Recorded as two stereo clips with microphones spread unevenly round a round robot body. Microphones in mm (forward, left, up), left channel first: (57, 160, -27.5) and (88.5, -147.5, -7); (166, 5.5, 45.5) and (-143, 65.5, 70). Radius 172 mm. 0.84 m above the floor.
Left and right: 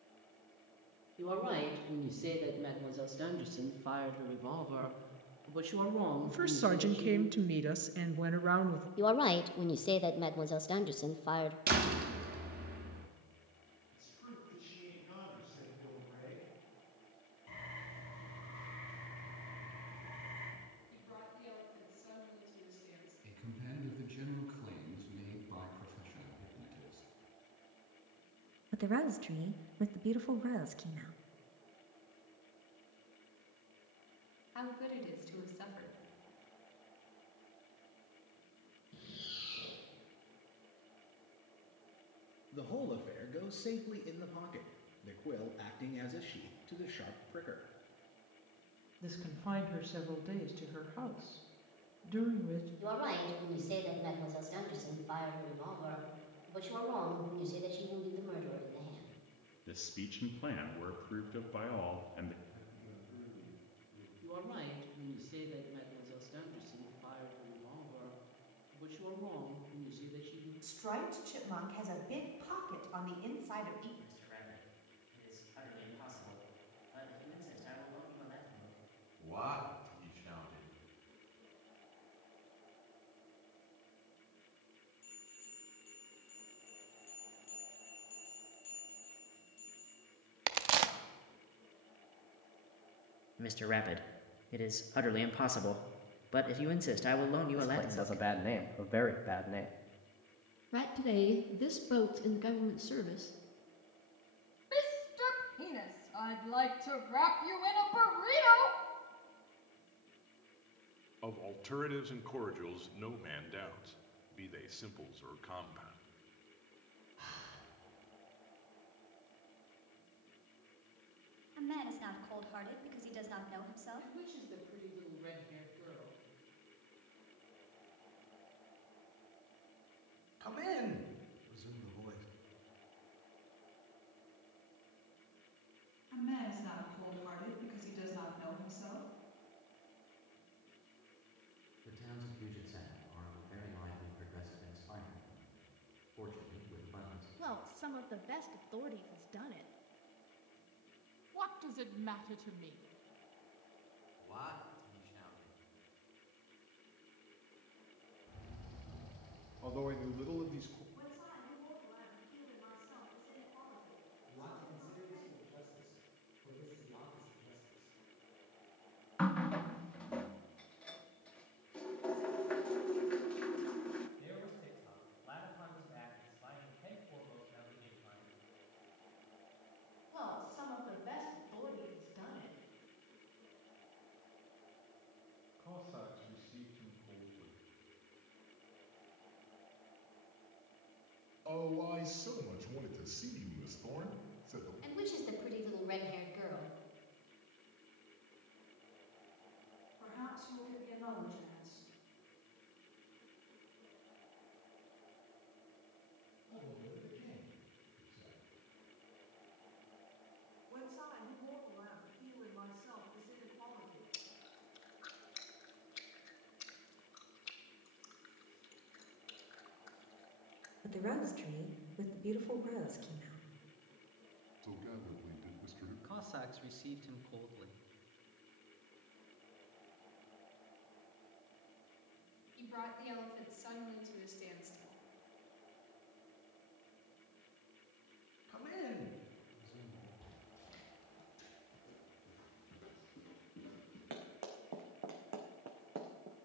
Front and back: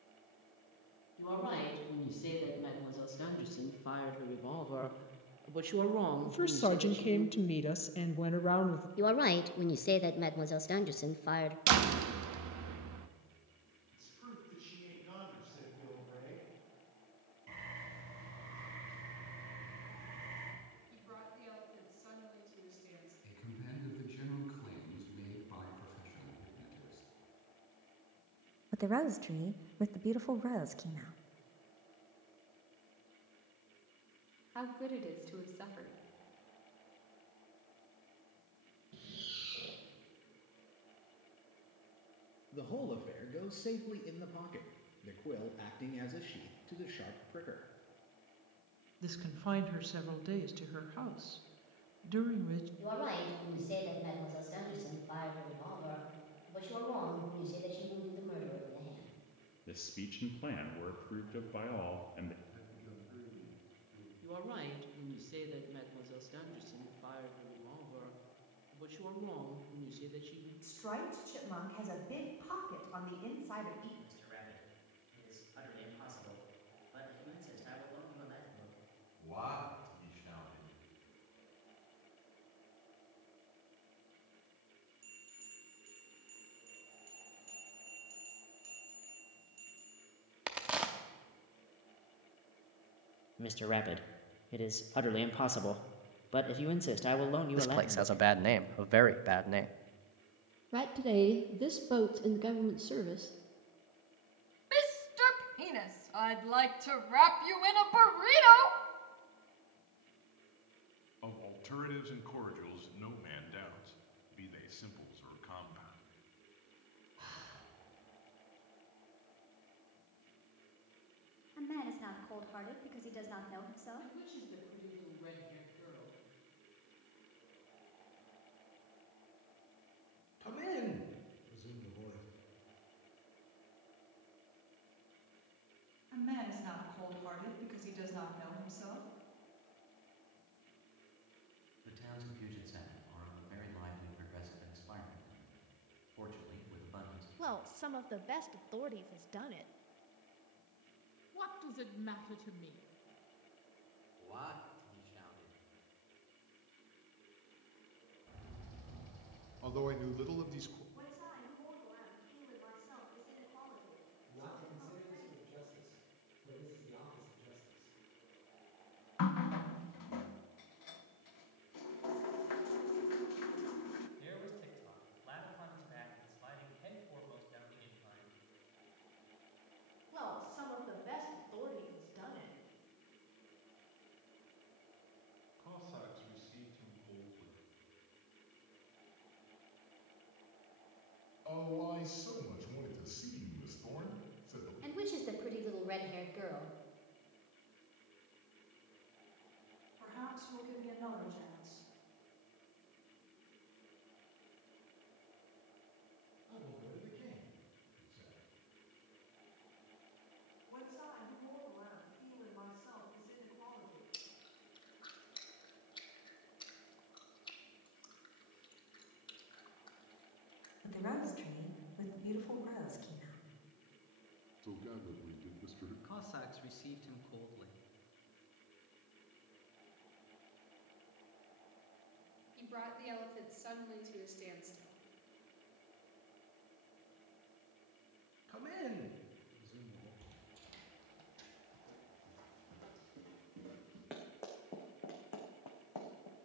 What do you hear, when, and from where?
1.2 s a woman speaking: 15° right, 2.5 m; by 7.3 s 160° right, 1.7 m
6.3 s a woman speaking: 55° right, 0.7 m
9.0 s a woman speaking: 30° left, 0.7 m
11.7 s a door slam: 150° right, 0.9 m
13.9 s a man speaking: 155° left, 6.5 m
17.5 s a bird: 135° left, 7 m
20.9 s a woman speaking: 130° left, 7.5 m
23.2 s a man speaking: 25° right, 4.5 m
28.7 s a woman speaking: 110° right, 0.6 m
34.5 s a woman speaking: 85° left, 2.5 m
38.9 s a squeak: 150° left, 5 m
42.5 s a man speaking: 45° left, 1.1 m
49.0 s a woman speaking: 170° right, 1.3 m
52.8 s a woman speaking: 80° right, 5.5 m
59.7 s a man speaking: 50° left, 1.0 m
62.4 s a man speaking: 135° left, 7.5 m
64.2 s a woman speaking: 140° right, 1.6 m
70.6 s a woman speaking: 95° right, 4 m
74.0 s a man speaking: 120° left, 6.5 m
79.2 s a man speaking: 50° right, 4 m
85.0 s a bell: 155° left, 6.5 m
90.5 s a crack: 105° right, 0.6 m
93.4 s a man speaking: 50° left, 0.8 m
97.6 s a man speaking: 175° left, 0.6 m
100.7 s a woman speaking: 95° left, 0.7 m
104.7 s a shout: 170° left, 0.9 m
111.2 s a man speaking: 5° left, 1.3 m
117.2 s breathing: 115° right, 2.5 m
121.6 s a woman speaking: 95° right, 1.9 m
124.0 s a woman speaking: 45° right, 2.5 m
130.4 s a man speaking: 80° right, 2 m
136.1 s a woman speaking: 145° left, 6.5 m
141.8 s a man speaking: 175° left, 2.5 m
147.4 s a woman speaking: 135° right, 0.6 m
151.3 s a woman speaking: 60° right, 0.8 m
154.2 s a man speaking: 95° left, 3 m
158.3 s a bird: 115° left, 5 m
159.6 s a man speaking: 170° right, 1.3 m
160.9 s a woman speaking: 140° left, 7 m
164.3 s a man speaking: 110° left, 7 m
169.2 s a running tap: 10° left, 0.9 m
174.2 s a man speaking: straight behind, 4.5 m
180.1 s a woman speaking: 120° left, 3.5 m
185.6 s a man speaking: 170° right, 3 m
191.4 s a man speaking: 25° right, 3.5 m
194.8 s a woman speaking: 85° left, 2.5 m
200.0 s a woman speaking: 145° left, 8.5 m
206.5 s a man speaking: 155° left, 7.5 m
210.7 s a woman speaking: 50° right, 4 m
214.1 s chewing: 65° left, 1.7 m
220.8 s a woman speaking: 20° right, 2.5 m
224.6 s a man speaking: 115° right, 1.5 m
226.0 s a man speaking: 40° right, 1.4 m
232.6 s a woman speaking: 105° left, 3 m
238.5 s a man speaking: 125° left, 2.0 m
240.2 s footsteps: 170° right, 1.7 m; by 244.0 s 150° left, 4.5 m
244.1 s running footsteps: 105° right, 3 m; by 246.4 s 30° right, 3 m